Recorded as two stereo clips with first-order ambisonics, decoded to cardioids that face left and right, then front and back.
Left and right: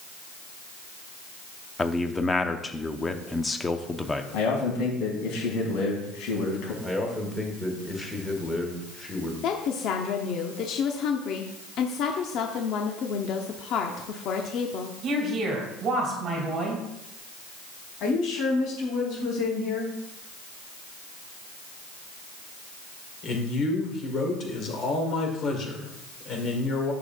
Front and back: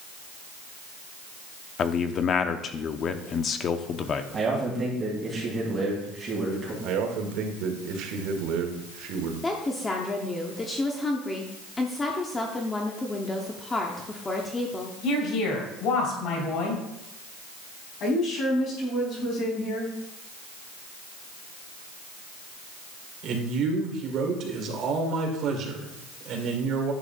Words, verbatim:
I leave the matter to your wit and skillful device. I often think that if she had lived, she would have told me. I often think that if she had lived, she would. Then Cassandra knew that she was hungry and sat herself in one of the windows apart before a table. Here, here, Wasp, my boy. Are you sure Mister Woods was in here? In you, he wrote, is all my pleasure, and in your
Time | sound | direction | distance
1.8 | a man speaking | 20° left | 0.6 m
4.3 | a man speaking | 105° left | 4.5 m
6.8 | a man speaking | 170° left | 1.7 m
9.4 | a woman speaking | 70° left | 0.9 m
15.0 | a woman speaking | 30° right | 3 m
18.0 | a woman speaking | 50° left | 5 m
23.2 | a man speaking | 140° left | 2 m